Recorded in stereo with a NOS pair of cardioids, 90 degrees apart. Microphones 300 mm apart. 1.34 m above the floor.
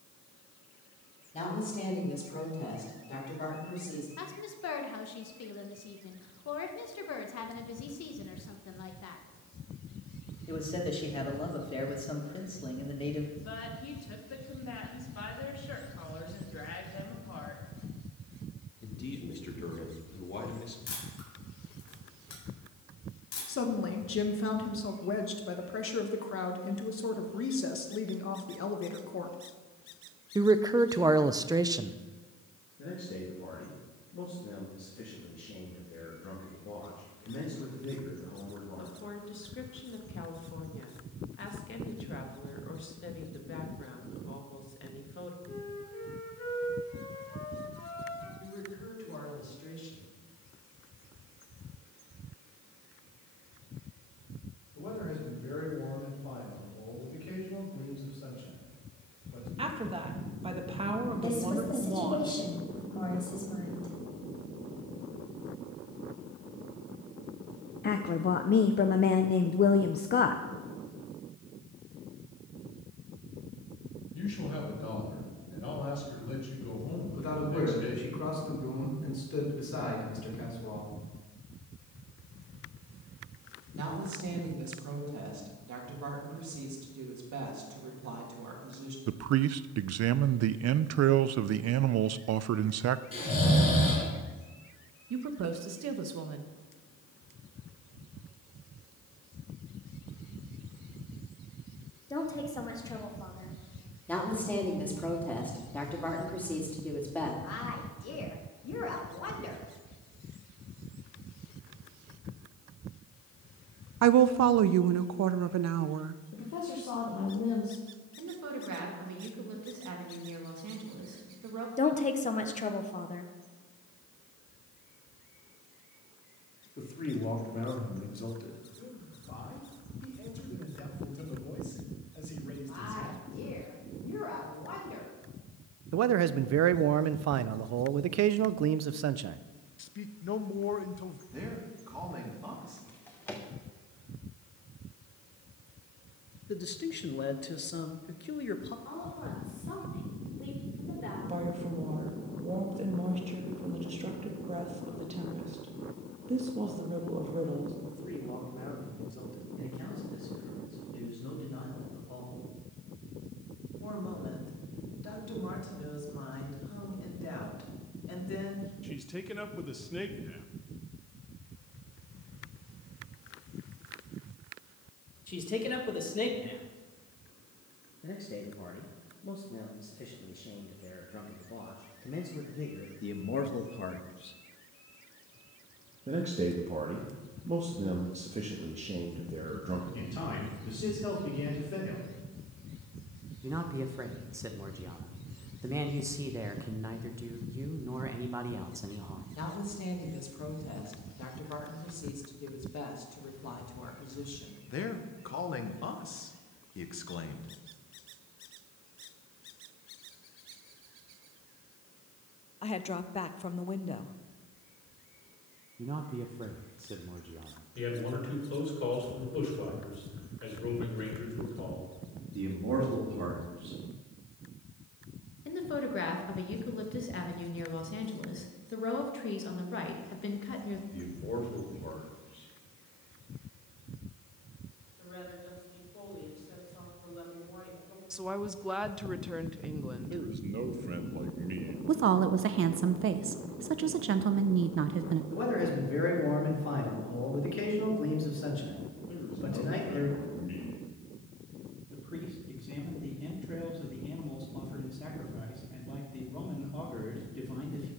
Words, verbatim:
Notwithstanding this protest, Doctor Barton persists. Ask Miss Bird how she's feeling this evening, or if Mister Bird's having a busy season or something like that. It was said that she had a love affair with some princeling in the native... But he took the combatants by their shirt collars and dragged them apart. Indeed, Mister Durham, and why miss him? Suddenly, Jim found himself wedged by the pressure of the crowd into a sort of recess leading off the elevator court. He recurred to our illustration. The next day, the party, most of them sufficiently ashamed of their drunken debauch, commenced with vigor the homeward run. For a description of California, ask any traveler or study the background of almost any photograph. We recur to our illustration. The weather has been very warm and fine on the whole, with occasional gleams of sunshine. But after that, by the power of the this wonderful law. This was the situation, Morris's mind. Ackler bought me from a man named William Scott. You shall have a dollar, and I'll ask her to let you go home. Without a word, she crossed the room and stood beside Mister Caswell. Notwithstanding this protest, Doctor Barton proceeds to do his best to reply to our position. The priest examined the entrails of the animals offered in sacrifice. You propose to steal this woman. Don't take so much trouble, Father. Notwithstanding this protest, Doctor Barton proceeds to do his best. My dear, you're a wonder. I will follow you in a quarter of an hour. The professor saw my limbs. In the photograph of a eucalyptus avenue near Los Angeles, the rope... Don't take so much trouble, Father. The three walked around him and exulted. Five? He answered in a doubtful tone of voice as he raised his hand. My dear, you're a wonder. The weather has been very warm and fine on the whole, with occasional gleams of sunshine. Speak no more until they're calling us. The distinction led to some peculiar pop. All at once, something leaped from the back. Fire from water, warmth and moisture from the destructive breath of the tempest. This was the riddle of riddles. The three walked around and consulted. In accounts of this occurrence, there is no denial of the fall. For a moment, Doctor Martineau's mind hung in doubt, and then... She's taken up with a snake now. She's taken up with a snake now. The next day, the party, most of them sufficiently ashamed of their drunken debauch, commenced with vigor the immortal partners. The next day, the party, most of them sufficiently ashamed of their drunken... In time, the Cid's health began to fail. Do not be afraid, said Morgiana. The man you see there can neither do you nor anybody else any harm. Notwithstanding this protest, Doctor Barton proceeds to do his best to reply to our position. They're calling us, he exclaimed. I had dropped back from the window. Do not be afraid, said Morgiana. He had one or two close calls with the bushwhackers, as roving rangers were called. The immortal partners. In the photograph of a eucalyptus avenue near Los Angeles, the row of trees on the right have been cut near the immortal partners. The rather dusty foliage sets off for lemon white. So I was glad to return to England. There is no friend like me. Withal, it was a handsome face, such as a gentleman need not have been. The weather has been very warm and fine on the whole, with occasional gleams of sunshine. But tonight there... The priest examined the entrails of the animals offered in sacrifice, and like the Roman augurs, divined the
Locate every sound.
1.3 s a woman speaking: 25° left, 4 m; by 4.1 s 45° left, 5 m
4.2 s a woman speaking: 55° left, 1.2 m
10.5 s a man speaking: 20° left, 2.5 m
13.4 s a woman speaking: 55° left, 2.5 m
18.8 s a man speaking: 35° left, 2 m
20.9 s a camera shutter: 55° left, 4.5 m
23.5 s a woman speaking: 45° left, 1.6 m
30.4 s a man speaking: 15° right, 0.6 m
32.8 s a man speaking: 55° left, 3 m
38.8 s a woman speaking: 40° left, 2 m
45.5 s a flute: 60° left, 5 m
48.4 s a man speaking: 45° left, 5 m
54.8 s a man speaking: 60° left, 4.5 m
59.6 s a woman speaking: 20° right, 1.5 m
61.2 s a woman speaking: 15° left, 3.5 m
67.8 s a woman speaking: 35° left, 0.6 m
74.1 s a man speaking: 50° left, 4.5 m
77.2 s a man speaking: 50° left, 5 m
83.8 s a woman speaking: 70° right, 2.5 m
89.1 s a man speaking: 55° right, 0.5 m
93.1 s snoring: 30° left, 4.5 m
95.1 s a woman speaking: 60° right, 1.0 m
102.1 s a woman speaking: 10° left, 2 m
104.1 s a woman speaking: 5° left, 2.5 m
107.4 s a woman speaking: 55° left, 2 m
114.0 s a woman speaking: 60° right, 0.6 m
116.3 s a woman speaking: 70° left, 1.6 m
118.2 s a woman speaking: 70° right, 2.5 m
121.8 s a woman speaking: 25° left, 1.1 m
126.8 s a man speaking: 30° left, 2.5 m
128.8 s a man speaking: 35° left, 3 m
132.7 s a woman speaking: 60° left, 1.8 m
135.9 s a man speaking: 60° right, 0.5 m
139.8 s a man speaking: 45° left, 0.7 m
141.3 s a man speaking: 5° right, 2 m
142.9 s a drawer: 5° left, 1.6 m
146.5 s a man speaking: 35° left, 1.1 m
148.8 s a woman speaking: 40° left, 5 m
151.3 s a woman speaking: 20° right, 2.5 m
157.8 s a man speaking: 35° left, 4 m
159.6 s a man speaking: 55° left, 5 m
163.8 s a woman speaking: 55° left, 3 m
168.8 s a man speaking: straight ahead, 0.7 m
175.3 s a man speaking: 25° left, 1.8 m
178.0 s a man speaking: 30° left, 1.4 m
183.0 s a man speaking: 40° left, 1.2 m
186.1 s a man speaking: 25° right, 1.3 m
189.9 s a man speaking: 55° left, 4 m
193.4 s a man speaking: 10° right, 1.1 m
199.3 s a woman speaking: 55° left, 2 m
204.7 s a man speaking: 50° left, 1.2 m
212.6 s a woman speaking: 20° left, 0.7 m
215.8 s a man speaking: 20° right, 0.8 m
217.8 s a man speaking: 45° left, 4.5 m
222.3 s a man speaking: 70° right, 3 m
225.4 s a woman speaking: 40° left, 1.8 m
230.9 s a man speaking: 40° left, 4.5 m
235.0 s a woman speaking: 60° left, 5 m
238.1 s a woman speaking: straight ahead, 0.6 m
240.1 s a man speaking: 35° right, 1.0 m
241.9 s a woman speaking: 45° right, 0.5 m
245.3 s a man speaking: 40° left, 3 m
249.1 s a man speaking: 50° left, 1.5 m
251.9 s a man speaking: 25° left, 2.5 m